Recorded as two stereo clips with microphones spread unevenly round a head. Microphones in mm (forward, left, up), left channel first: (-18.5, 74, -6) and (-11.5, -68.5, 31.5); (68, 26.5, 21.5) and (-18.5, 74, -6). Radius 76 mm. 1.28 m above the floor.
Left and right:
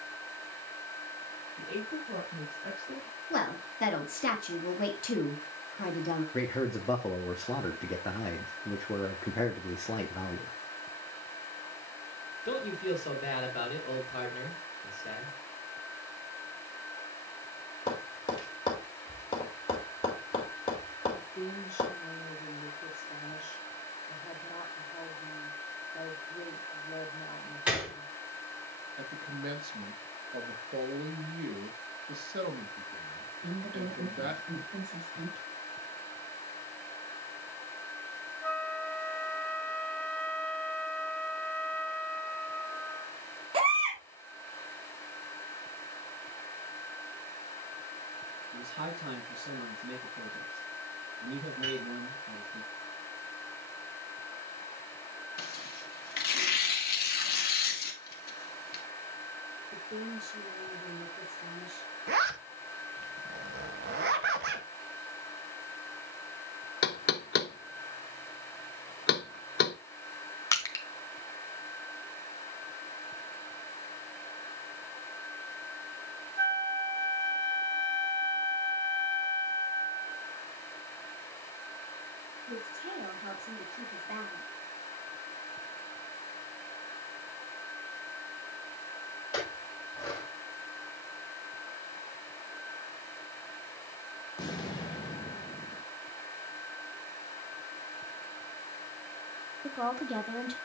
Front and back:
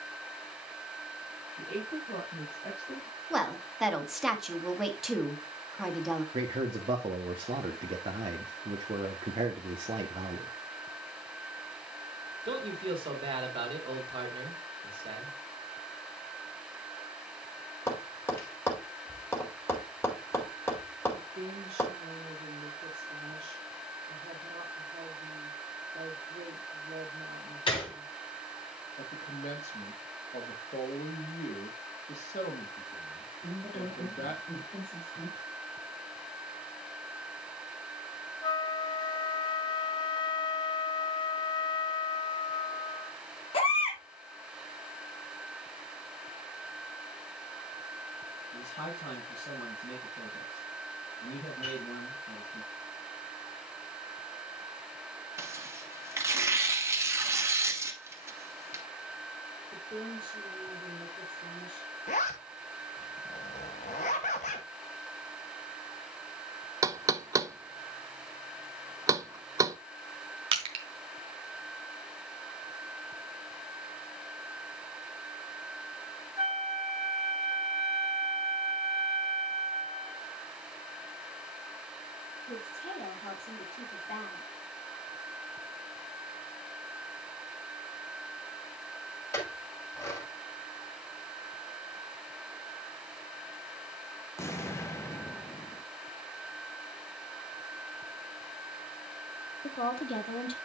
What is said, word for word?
The apricot makes excellent... Well, that old statue will wait too, cried Adele. Great herds of buffalo were slaughtered to get the hides, which were of comparatively slight value. Don't you feel so bad about it, old partner, he said. Things she made in liquid Spanish and had not beheld me by a great red mountain. At the commencement of the following year, the settlement began. In the and from that in the Prince's Street. It is high time for someone to make a protest. And you have made one that is good. The things she made in liquid Spanish. His tail helps him to keep his balance. All together and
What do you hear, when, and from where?
1.6 s a woman speaking: 50° right, 5.5 m; by 3.2 s 55° right, 4 m
3.3 s a woman speaking: 65° left, 1.8 m
6.3 s a man speaking: 150° left, 1.1 m
12.4 s a man speaking: 130° left, 2.5 m
17.9 s tapping: 35° left, 3 m
21.1 s a woman speaking: 155° left, 2 m
27.7 s a gunshot: 10° right, 4 m
29.0 s a man speaking: 60° right, 1.5 m
33.4 s a woman speaking: 90° right, 3 m
38.4 s a flute: 20° left, 0.5 m
43.5 s a baby crying: 40° right, 1.6 m
48.5 s a man speaking: 60° right, 5.5 m
51.6 s a piano: 70° right, 5.5 m
55.4 s tearing paper: 95° left, 1.6 m
59.7 s a woman speaking: 145° right, 2.5 m
62.1 s a zipper: 60° right, 0.9 m
66.8 s knocking: 90° left, 0.6 m
70.5 s crushing: 170° left, 1.2 m
76.4 s a flute: 60° right, 6 m
82.5 s a woman speaking: 45° right, 2.5 m
89.3 s a clink: 25° left, 4 m
94.4 s an explosion: 25° left, 0.7 m
99.6 s a woman speaking: 5° left, 1.3 m